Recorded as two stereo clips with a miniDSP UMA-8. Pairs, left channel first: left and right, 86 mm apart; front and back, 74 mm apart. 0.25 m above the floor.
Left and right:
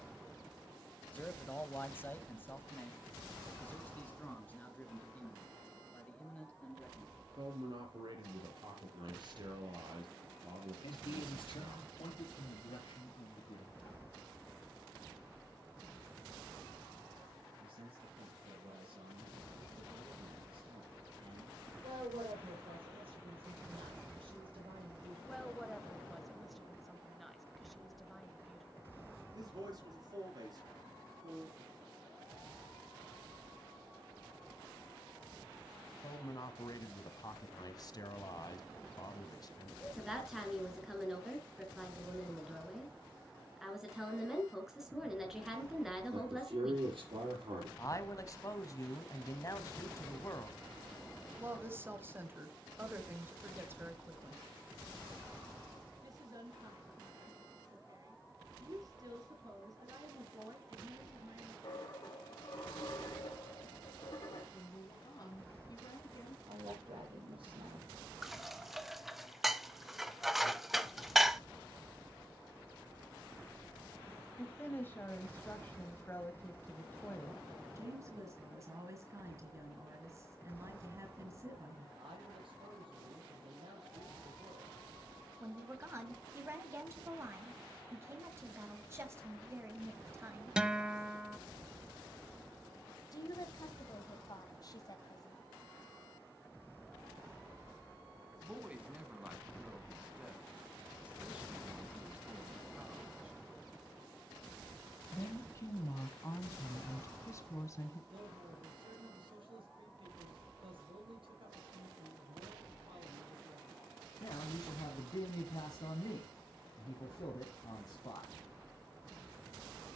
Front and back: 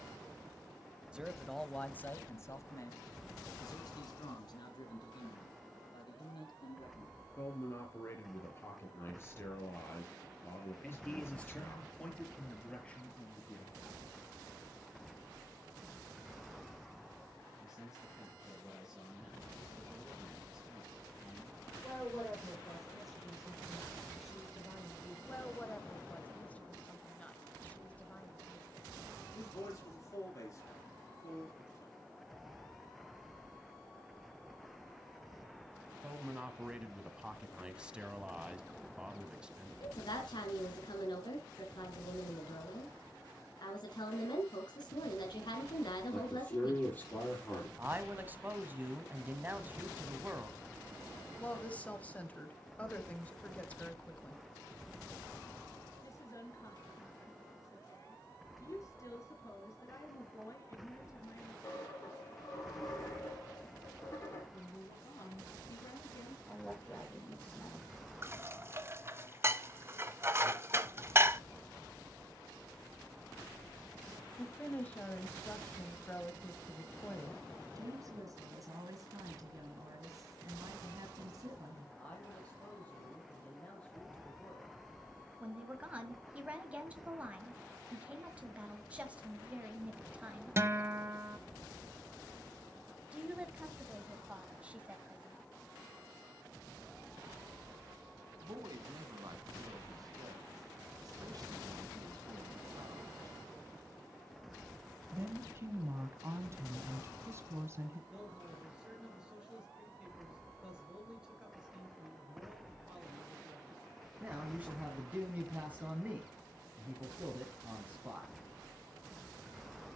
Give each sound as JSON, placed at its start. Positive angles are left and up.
{"t": 1.1, "sound": "a man speaking", "azimuth_deg": 125, "distance_m": 1.0}
{"t": 7.4, "sound": "a man speaking", "azimuth_deg": -60, "distance_m": 5.0}
{"t": 10.8, "sound": "a man speaking", "azimuth_deg": 75, "distance_m": 4.0}
{"t": 17.6, "sound": "a man speaking", "azimuth_deg": -95, "distance_m": 7.0}
{"t": 21.8, "sound": "a woman speaking", "azimuth_deg": -90, "distance_m": 7.5}
{"t": 25.3, "sound": "a woman speaking", "azimuth_deg": 0, "distance_m": 1.0}
{"t": 29.3, "sound": "a man speaking", "azimuth_deg": -50, "distance_m": 6.0}
{"t": 36.0, "sound": "a man speaking", "azimuth_deg": 105, "distance_m": 1.5}
{"t": 39.8, "sound": "a woman speaking", "azimuth_deg": -5, "distance_m": 3.5}
{"t": 46.1, "sound": "a man speaking", "azimuth_deg": -70, "distance_m": 8.5}
{"t": 47.8, "sound": "a man speaking", "azimuth_deg": 125, "distance_m": 1.6}
{"t": 51.4, "sound": "a woman speaking", "azimuth_deg": -55, "distance_m": 1.5}
{"t": 56.0, "sound": "a woman speaking", "azimuth_deg": -45, "distance_m": 4.0}
{"t": 61.6, "sound": "a dropped coin", "azimuth_deg": 50, "distance_m": 3.5}
{"t": 64.5, "sound": "a woman speaking", "azimuth_deg": 45, "distance_m": 3.5}
{"t": 66.5, "sound": "a woman speaking", "azimuth_deg": -80, "distance_m": 8.0}
{"t": 68.2, "sound": "dishes clattering", "azimuth_deg": -175, "distance_m": 0.7}
{"t": 74.4, "sound": "a woman speaking", "azimuth_deg": 45, "distance_m": 1.3}
{"t": 77.8, "sound": "a woman speaking", "azimuth_deg": -145, "distance_m": 3.5}
{"t": 82.0, "sound": "a man speaking", "azimuth_deg": -75, "distance_m": 7.5}
{"t": 85.4, "sound": "a woman speaking", "azimuth_deg": -120, "distance_m": 1.8}
{"t": 90.6, "sound": "a guitar", "azimuth_deg": -165, "distance_m": 0.8}
{"t": 93.1, "sound": "a woman speaking", "azimuth_deg": 110, "distance_m": 1.5}
{"t": 98.4, "sound": "a woman speaking", "azimuth_deg": -165, "distance_m": 1.9}
{"t": 105.1, "sound": "a woman speaking", "azimuth_deg": 135, "distance_m": 1.7}
{"t": 108.1, "sound": "a man speaking", "azimuth_deg": -105, "distance_m": 4.5}
{"t": 114.2, "sound": "a man speaking", "azimuth_deg": 115, "distance_m": 1.7}